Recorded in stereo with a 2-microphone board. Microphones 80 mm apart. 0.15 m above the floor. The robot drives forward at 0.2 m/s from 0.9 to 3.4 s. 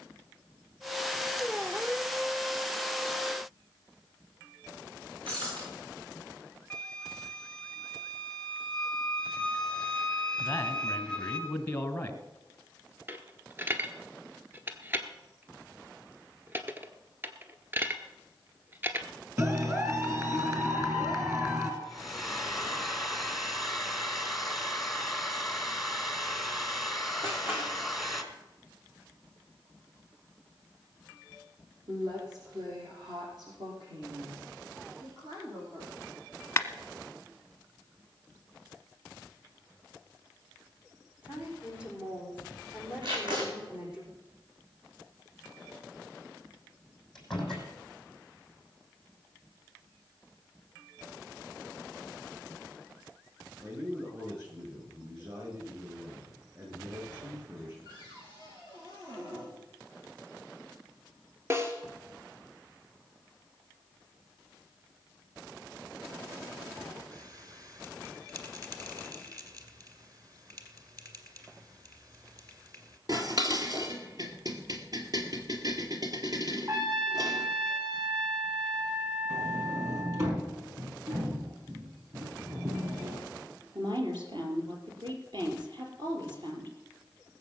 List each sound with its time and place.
5.3 s breaking glass: 80° right, 8.5 m
6.7 s a flute: 10° left (ahead or behind), 2 m
10.4 s a man speaking: 20° left (ahead or behind), 1.4 m
13.1 s a dropped coin: 25° right (ahead or behind), 1.3 m
19.4 s a clap: 35° right (ahead or behind), 2 m
21.8 s a hair dryer: centre (ahead or behind), 2.0 m
27.2 s crushing: 25° right (ahead or behind), 6.5 m
31.9 s a woman speaking: 60° right (ahead or behind), 6 m
35.0 s a woman speaking: 60° right (ahead or behind), 6 m
36.6 s a clap: 25° left (ahead or behind), 1.1 m
41.2 s a woman speaking: 15° right (ahead or behind), 7 m
43.0 s tape being pulled: 70° right (ahead or behind), 6 m
47.1 s a door slam: 5° left (ahead or behind), 6 m
53.6 s a man speaking: 45° right (ahead or behind), 8.5 m
57.9 s a cupboard door: 60° right (ahead or behind), 6.5 m
61.5 s a snare drum: 30° right (ahead or behind), 3.5 m
67.1 s a bell: 50° right (ahead or behind), 2.0 m
73.1 s dishes clattering: 50° right (ahead or behind), 1.9 m
76.7 s a trumpet: 60° right (ahead or behind), 9.5 m
79.3 s a sliding door: 45° right (ahead or behind), 5 m
83.8 s a woman speaking: 65° right (ahead or behind), 4 m